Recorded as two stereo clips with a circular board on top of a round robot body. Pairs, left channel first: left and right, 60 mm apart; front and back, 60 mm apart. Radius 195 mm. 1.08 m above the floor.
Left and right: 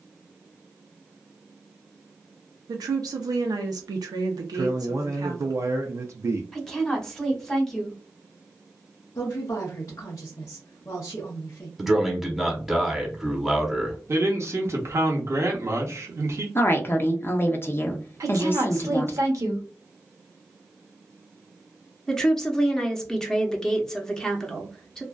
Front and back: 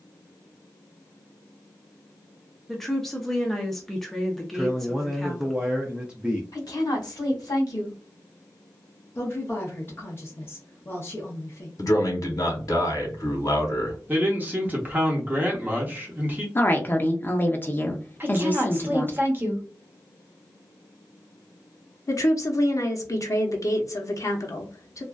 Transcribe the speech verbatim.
The troops of Leonidas betrayed the gates Trailing of one the end capital. Of the wire in its beak. I cannot sleep, thank you. Don't revive her to consciousness while she only faints. The drumming did not die, it grew louder. They didn't seem to pound Grant much, and he... All right, Cody, I'll leave it to you. I As cannot you sleep, thank you. The troops of Leonidas betrayed the gates of the capital, took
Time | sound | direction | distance
2.7 | a woman speaking | 85° right | 0.6 m
4.5 | a man speaking | 110° right | 0.6 m
6.5 | a woman speaking | 5° left | 1.3 m
9.2 | a woman speaking | 60° left | 0.7 m
11.8 | a man speaking | 5° right | 1.3 m
14.1 | a man speaking | 125° right | 0.9 m
16.6 | a woman speaking | 50° left | 0.8 m
18.2 | a woman speaking | 125° right | 0.9 m
22.1 | a woman speaking | 10° left | 1.0 m